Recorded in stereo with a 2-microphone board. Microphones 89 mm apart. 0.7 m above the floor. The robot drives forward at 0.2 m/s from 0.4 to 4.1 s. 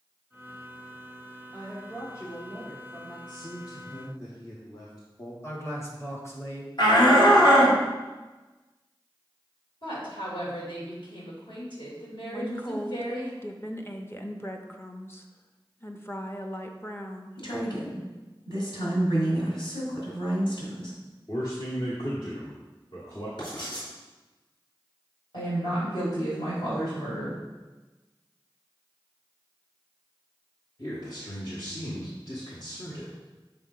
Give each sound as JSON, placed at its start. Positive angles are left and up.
{"t": 1.5, "sound": "a woman speaking", "side_deg": 45, "distance_m": 2.0}
{"t": 3.3, "sound": "a man speaking", "side_deg": 50, "distance_m": 1.0}
{"t": 5.4, "sound": "a man speaking", "side_deg": 30, "distance_m": 1.3}
{"t": 6.8, "sound": "a shout", "side_deg": 55, "distance_m": 1.7}
{"t": 9.8, "sound": "a woman speaking", "side_deg": 65, "distance_m": 2.5}
{"t": 12.3, "sound": "a woman speaking", "side_deg": 25, "distance_m": 0.6}
{"t": 17.4, "sound": "a woman speaking", "side_deg": 65, "distance_m": 3.0}
{"t": 21.3, "sound": "a man speaking", "side_deg": 70, "distance_m": 1.3}
{"t": 23.4, "sound": "writing", "side_deg": 65, "distance_m": 3.0}
{"t": 25.3, "sound": "a woman speaking", "side_deg": 75, "distance_m": 2.5}
{"t": 30.8, "sound": "a man speaking", "side_deg": 50, "distance_m": 1.3}